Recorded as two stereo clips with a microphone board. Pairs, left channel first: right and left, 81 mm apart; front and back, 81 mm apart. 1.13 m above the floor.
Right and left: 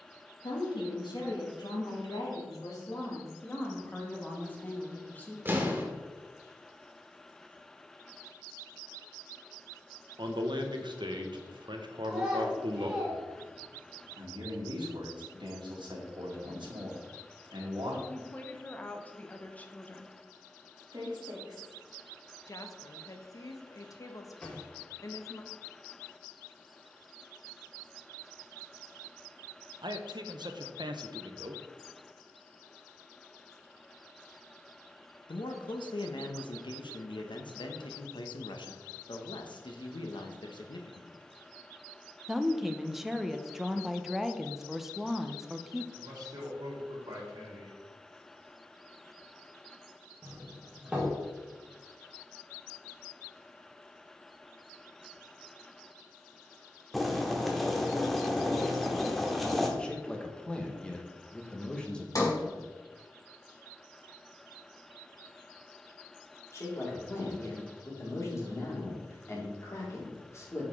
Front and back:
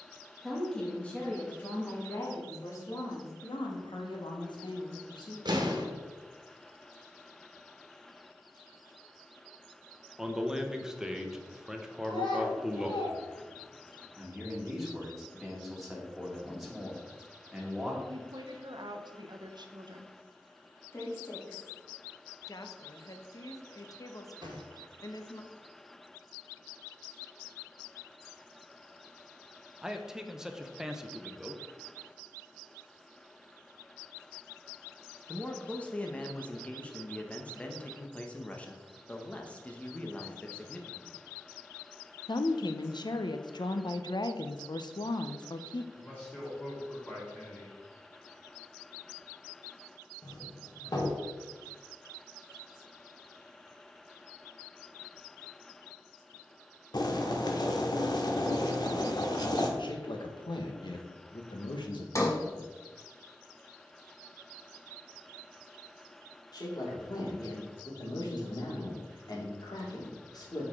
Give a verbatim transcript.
Some teams show that strong white dragons or swans throng the party along its shore to pursue prey. On the landing stage, the French harbor of Toulon. And hearing these words, the damsel set forth once more, and walking pointed her out to the other children. thirty-six. Jasper had seized a tablespoon in his mouth. I have taken such a fancy to the goat. The more closely a man was engaged in the events then taking place in Russia, the less did he realize their significance. Some came in chariots drawn by dragons or swans or people. You must still hope for fight, Andy. Shaped like a plant, yet with the motions of people. Shaped like a plant, yet with the motions of an animal, and cracking, split.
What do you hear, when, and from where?
0.4 s a woman speaking: 85° right, 2.0 m; by 3.3 s 45° right, 2.5 m
3.4 s a woman speaking: 20° right, 1.5 m
5.5 s an explosion: 155° left, 1.3 m
10.2 s a man speaking: 95° left, 0.9 m
12.0 s a child speaking: 10° left, 2 m
14.2 s a man speaking: 90° left, 1.8 m
18.1 s a woman speaking: 160° right, 0.8 m
20.9 s a woman speaking: 60° left, 2.5 m
22.5 s a woman speaking: 45° right, 0.8 m
24.4 s a thud: 165° right, 1.1 m
29.8 s a man speaking: 100° left, 0.6 m
35.3 s a man speaking: 75° right, 0.9 m
42.3 s a woman speaking: 5° left, 0.6 m
46.0 s a man speaking: 70° left, 3.5 m
50.2 s a doorbell: 20° left, 2 m
56.9 s boiling: straight ahead, 1.0 m
59.8 s a man speaking: 10° right, 1.1 m
62.1 s a sliding door: 45° right, 1.6 m
66.5 s a man speaking: 35° right, 2.5 m